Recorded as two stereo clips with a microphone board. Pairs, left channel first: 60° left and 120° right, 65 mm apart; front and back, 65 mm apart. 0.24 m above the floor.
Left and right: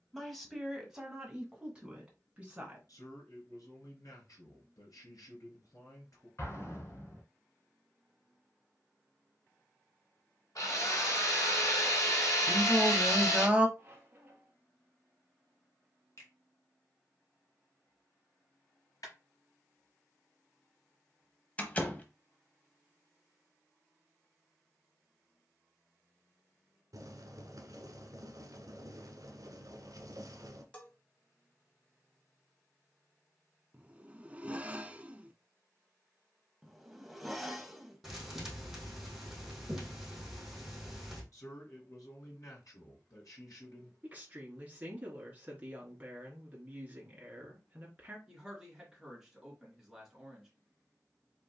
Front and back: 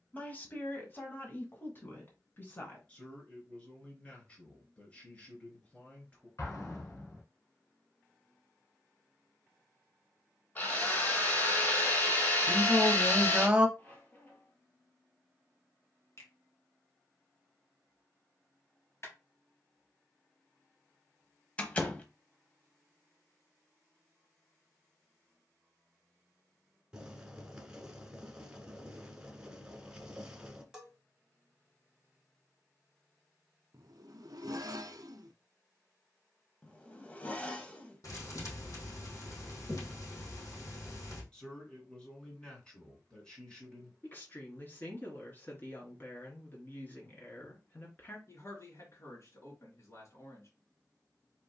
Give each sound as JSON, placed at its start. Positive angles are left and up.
{"t": 0.1, "sound": "a woman speaking", "azimuth_deg": -20, "distance_m": 1.2}
{"t": 2.9, "sound": "a man speaking", "azimuth_deg": 70, "distance_m": 2.5}
{"t": 6.4, "sound": "an explosion", "azimuth_deg": 25, "distance_m": 1.9}
{"t": 10.6, "sound": "a drill", "azimuth_deg": 55, "distance_m": 3.0}
{"t": 12.5, "sound": "singing", "azimuth_deg": -145, "distance_m": 0.8}
{"t": 13.8, "sound": "a squeak", "azimuth_deg": -60, "distance_m": 1.9}
{"t": 16.2, "sound": "a finger snap", "azimuth_deg": 30, "distance_m": 2.5}
{"t": 19.0, "sound": "a clap", "azimuth_deg": 45, "distance_m": 3.5}
{"t": 21.6, "sound": "a door slam", "azimuth_deg": 35, "distance_m": 0.9}
{"t": 26.9, "sound": "boiling", "azimuth_deg": -105, "distance_m": 1.2}
{"t": 30.7, "sound": "a bell", "azimuth_deg": 115, "distance_m": 1.6}
{"t": 33.7, "sound": "a zipper", "azimuth_deg": 170, "distance_m": 0.5}
{"t": 36.6, "sound": "a zipper", "azimuth_deg": -35, "distance_m": 0.8}
{"t": 38.0, "sound": "a thud", "azimuth_deg": -35, "distance_m": 3.0}
{"t": 41.3, "sound": "a man speaking", "azimuth_deg": 75, "distance_m": 2.5}
{"t": 44.0, "sound": "a woman speaking", "azimuth_deg": -55, "distance_m": 2.5}
{"t": 48.3, "sound": "a man speaking", "azimuth_deg": -40, "distance_m": 3.0}